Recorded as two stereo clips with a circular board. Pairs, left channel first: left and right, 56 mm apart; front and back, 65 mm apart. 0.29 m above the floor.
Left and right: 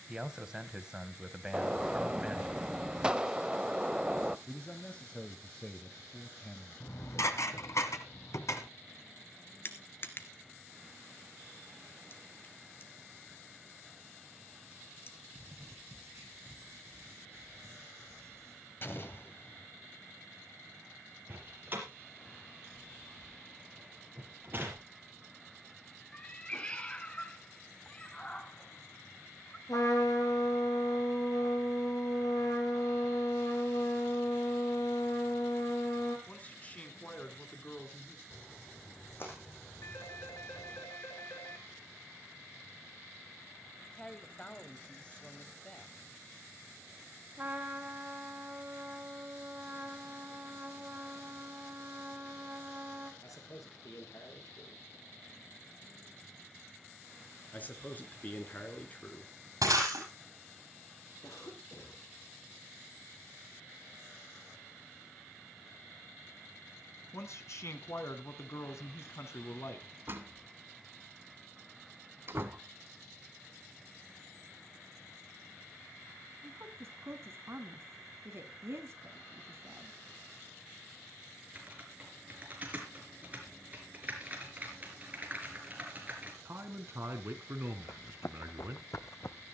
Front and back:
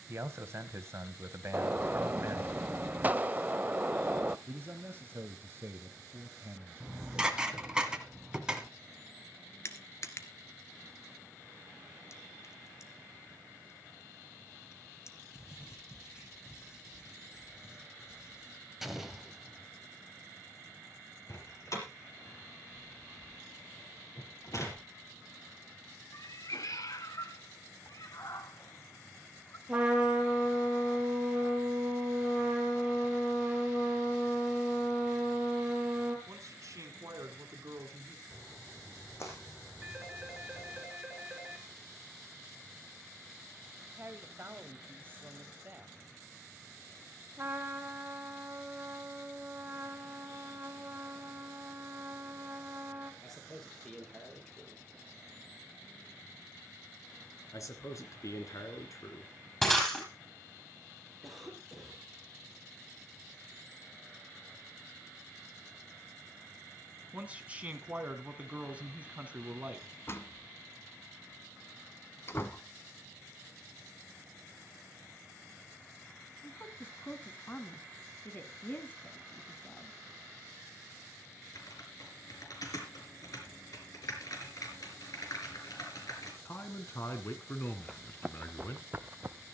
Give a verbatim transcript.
He also sent his sons with a band of twelve men. It is unnecessary to say that the four cannons... Carry the fowling piece on the staff. I suppose it could be entirely true. I suppose it could be entirely true. Once she inquired what the girls in his country were like. I hope this quilt is harmless. If it is crazy, he said. Time and tide wait for no man, Mister Magdalen.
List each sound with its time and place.
0.1 s a man speaking: 160° right, 1.5 m
1.5 s a gunshot: 145° right, 0.6 m
4.5 s a man speaking: 150° left, 1.2 m
6.8 s dishes clattering: 105° left, 1.7 m
9.7 s crushing: 45° left, 1.5 m
15.3 s writing: 40° right, 8 m
18.8 s an explosion: 95° left, 1.7 m
21.3 s a door slam: 35° right, 5 m
26.1 s a cat meowing: 25° left, 1.4 m
29.7 s a trumpet: 105° left, 3.5 m
36.3 s a man speaking: 150° left, 3 m
38.3 s a splash: 45° left, 6.5 m
39.8 s a phone ringing: 105° left, 3.5 m
43.8 s a woman speaking: 150° left, 1.4 m
47.4 s a trumpet: 135° right, 2 m
53.2 s a man speaking: 85° left, 7 m
57.5 s a man speaking: 30° left, 3 m
59.6 s breaking glass: 85° right, 5 m
61.2 s a cough: 90° left, 7 m
67.1 s a man speaking: 115° left, 2.5 m
70.1 s a door slam: 50° right, 1.6 m
76.4 s a woman speaking: 60° right, 2.5 m
81.5 s typing on a keyboard: 25° right, 4 m
86.5 s a man speaking: 50° right, 2.5 m
87.9 s running footsteps: 85° left, 1.2 m; by 89.5 s 135° left, 1.2 m